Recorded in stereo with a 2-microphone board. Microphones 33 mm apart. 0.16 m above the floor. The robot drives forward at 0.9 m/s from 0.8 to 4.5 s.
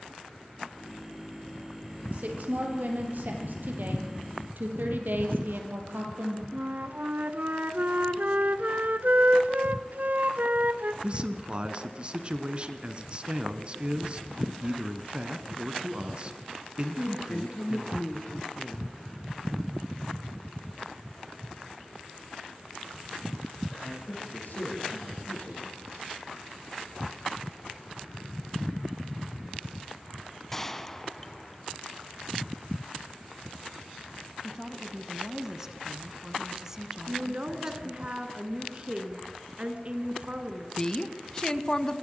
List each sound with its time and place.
2.1 s a woman speaking: 55° right (ahead or behind), 4.5 m; by 6.4 s 75° right (ahead or behind), 4 m
6.5 s a flute: 60° right (ahead or behind), 0.8 m
11.0 s a man speaking: 35° right (ahead or behind), 1.5 m
17.0 s a woman speaking: 45° left (ahead or behind), 2 m
23.8 s a man speaking: 70° left (ahead or behind), 7.5 m
30.5 s a gunshot: 10° left (ahead or behind), 0.9 m
34.4 s a woman speaking: 15° right (ahead or behind), 1.2 m
37.1 s a woman speaking: 35° right (ahead or behind), 2 m
40.8 s a woman speaking: 20° left (ahead or behind), 1.1 m